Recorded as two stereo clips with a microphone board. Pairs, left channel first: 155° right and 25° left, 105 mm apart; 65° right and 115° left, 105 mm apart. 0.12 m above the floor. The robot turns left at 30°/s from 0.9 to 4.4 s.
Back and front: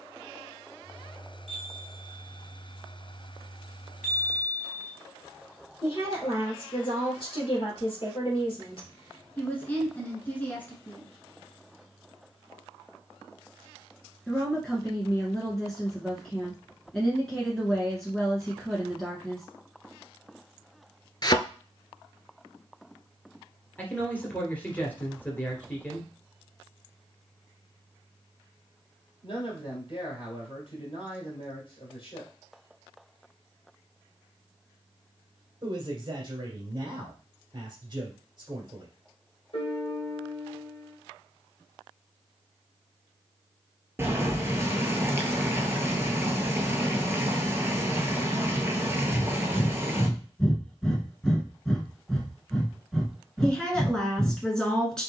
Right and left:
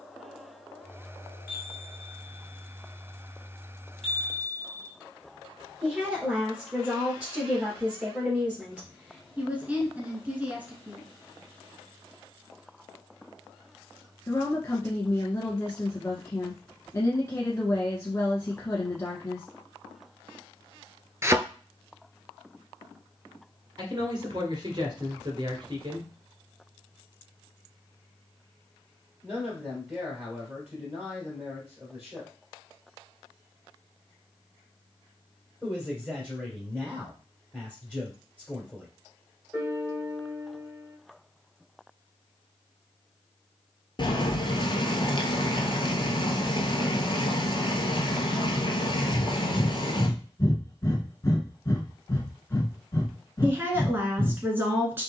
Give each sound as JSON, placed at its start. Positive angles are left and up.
{"t": 1.5, "sound": "a chime", "azimuth_deg": 15, "distance_m": 1.6}
{"t": 5.8, "sound": "a woman speaking", "azimuth_deg": -170, "distance_m": 2.5}
{"t": 9.4, "sound": "a woman speaking", "azimuth_deg": 165, "distance_m": 1.1}
{"t": 14.3, "sound": "a woman speaking", "azimuth_deg": -80, "distance_m": 1.3}
{"t": 21.2, "sound": "a thud", "azimuth_deg": 170, "distance_m": 0.6}
{"t": 23.8, "sound": "a man speaking", "azimuth_deg": 135, "distance_m": 1.7}
{"t": 29.2, "sound": "a man speaking", "azimuth_deg": 180, "distance_m": 3.0}
{"t": 35.6, "sound": "a man speaking", "azimuth_deg": 5, "distance_m": 1.9}
{"t": 39.5, "sound": "a piano", "azimuth_deg": -175, "distance_m": 2.0}
{"t": 44.0, "sound": "boiling", "azimuth_deg": -40, "distance_m": 1.0}
{"t": 49.1, "sound": "breathing", "azimuth_deg": -75, "distance_m": 1.4}
{"t": 53.4, "sound": "a woman speaking", "azimuth_deg": 130, "distance_m": 1.1}